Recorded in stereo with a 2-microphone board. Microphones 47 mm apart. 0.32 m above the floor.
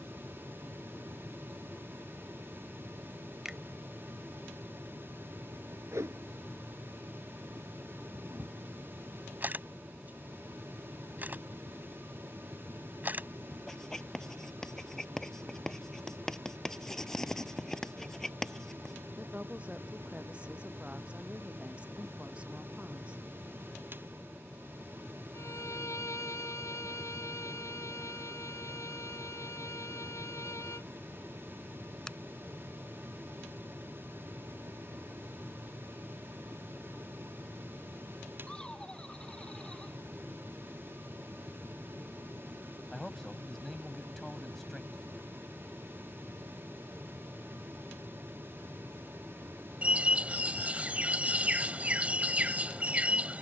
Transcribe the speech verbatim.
It bubbles up through crevices of rocks on riverbanks and forms small ponds. I hope so. His name will give tone and strength to it.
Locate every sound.
3.5 s a finger snap: 10° right (ahead or behind)
5.9 s a whoosh: 90° right
8.1 s a camera shutter: 40° right (ahead or behind)
13.7 s writing: 10° left (ahead or behind)
19.2 s a woman speaking: 25° right (ahead or behind)
25.3 s a violin: 80° left
32.1 s a finger snap: 10° left (ahead or behind)
38.5 s laughter: 20° left (ahead or behind)
42.9 s a man speaking: 5° left (ahead or behind)
49.8 s a bird: 30° right (ahead or behind)